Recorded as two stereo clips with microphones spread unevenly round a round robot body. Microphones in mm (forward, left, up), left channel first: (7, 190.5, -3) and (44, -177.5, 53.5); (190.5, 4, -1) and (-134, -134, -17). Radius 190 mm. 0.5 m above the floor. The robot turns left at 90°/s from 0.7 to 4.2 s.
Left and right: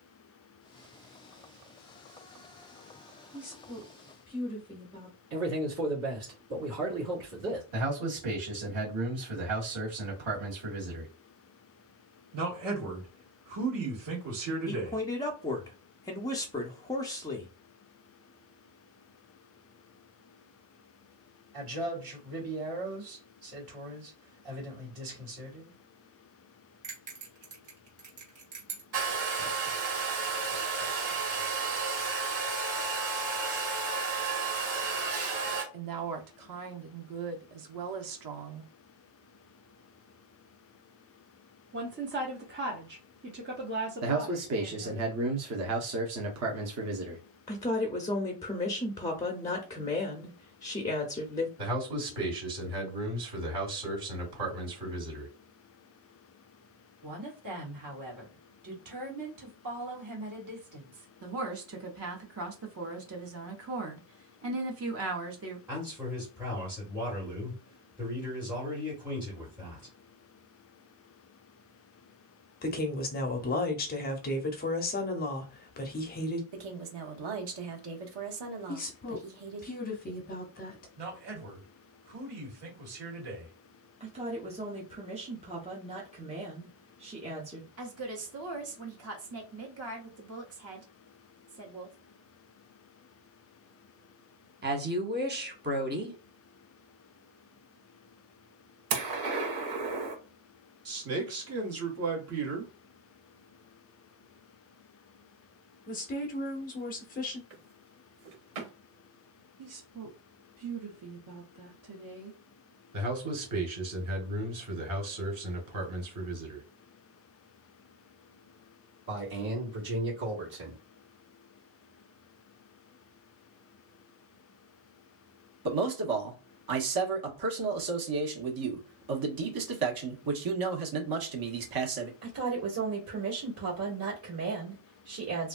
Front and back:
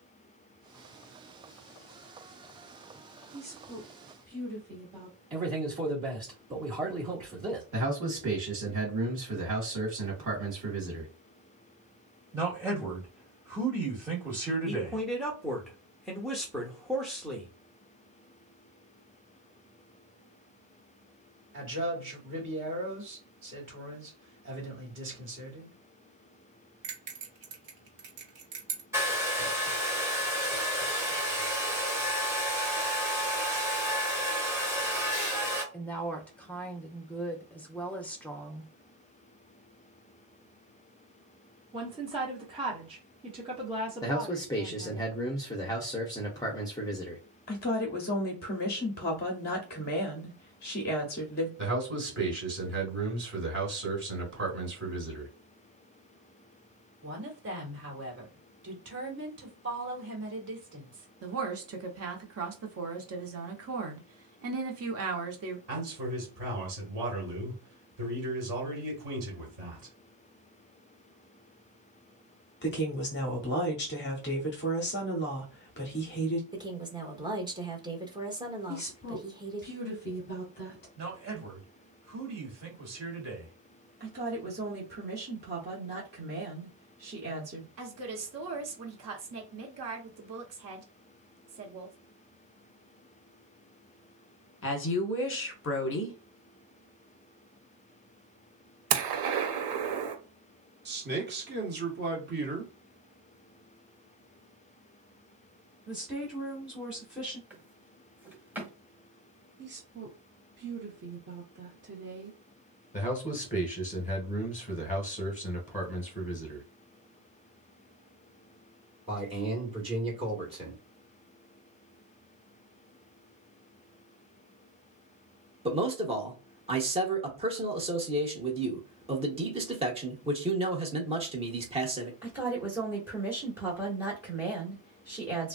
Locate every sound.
3.3 s a woman speaking: straight behind, 1.2 m; by 5.2 s 100° left, 1.2 m
5.3 s a man speaking: 105° right, 1.6 m
7.7 s a man speaking: 125° right, 1.5 m
12.3 s a man speaking: 85° right, 1.4 m
14.7 s a man speaking: 120° left, 0.6 m
21.5 s a man speaking: 110° right, 1.9 m
26.8 s a bell: 130° right, 1.2 m
28.9 s a hair dryer: 80° right, 1.8 m
35.7 s a woman speaking: 65° right, 0.8 m
41.7 s a woman speaking: 120° right, 0.8 m
44.0 s a man speaking: 55° right, 0.7 m
47.5 s a woman speaking: 50° left, 0.7 m
51.6 s a man speaking: 105° right, 2 m
57.0 s a woman speaking: 115° right, 1.6 m
61.2 s a woman speaking: 135° right, 0.8 m
65.7 s a man speaking: 175° right, 1.5 m
72.6 s a woman speaking: 65° left, 0.8 m
76.5 s a woman speaking: 85° right, 1.1 m
78.7 s a woman speaking: 70° left, 1.1 m
81.0 s a man speaking: 115° right, 1.6 m
84.0 s a woman speaking: 160° right, 1.0 m
87.8 s a woman speaking: 135° right, 1.1 m
94.6 s a woman speaking: 20° right, 1.1 m
98.9 s a gunshot: 130° right, 0.8 m
100.8 s a man speaking: 125° right, 1.2 m
105.9 s a woman speaking: 120° left, 1.1 m
107.5 s a drawer: 70° right, 1.0 m
109.6 s a woman speaking: 110° right, 1.0 m
112.9 s a man speaking: 45° right, 1.8 m
119.1 s a man speaking: 90° right, 1.6 m
125.7 s a man speaking: 90° right, 1.0 m
132.2 s a woman speaking: 80° right, 1.7 m